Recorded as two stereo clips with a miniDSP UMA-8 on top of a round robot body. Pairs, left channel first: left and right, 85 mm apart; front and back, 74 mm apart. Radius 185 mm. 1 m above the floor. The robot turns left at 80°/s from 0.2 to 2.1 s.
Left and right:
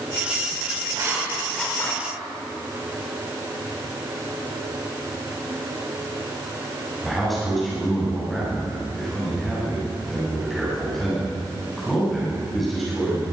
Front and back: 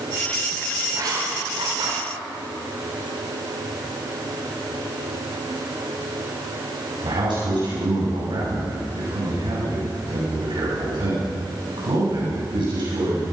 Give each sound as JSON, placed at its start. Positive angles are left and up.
{"t": 0.9, "sound": "writing", "azimuth_deg": -130, "distance_m": 4.5}
{"t": 7.0, "sound": "a man speaking", "azimuth_deg": 180, "distance_m": 7.5}